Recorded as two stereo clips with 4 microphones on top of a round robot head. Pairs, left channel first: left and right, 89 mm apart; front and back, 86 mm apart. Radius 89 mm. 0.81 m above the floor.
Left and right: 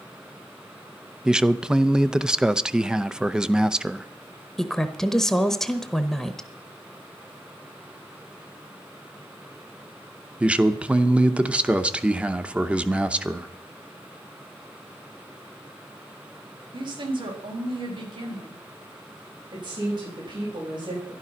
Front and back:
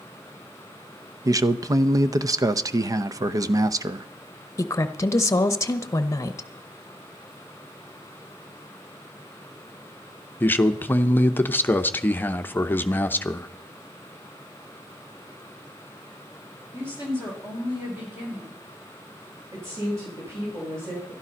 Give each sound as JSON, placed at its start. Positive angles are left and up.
{"t": 1.2, "sound": "a man speaking", "azimuth_deg": -170, "distance_m": 0.7}
{"t": 4.6, "sound": "a woman speaking", "azimuth_deg": 10, "distance_m": 1.0}
{"t": 10.4, "sound": "a man speaking", "azimuth_deg": -30, "distance_m": 0.9}
{"t": 16.7, "sound": "a woman speaking", "azimuth_deg": -110, "distance_m": 4.0}
{"t": 19.5, "sound": "a woman speaking", "azimuth_deg": -120, "distance_m": 5.5}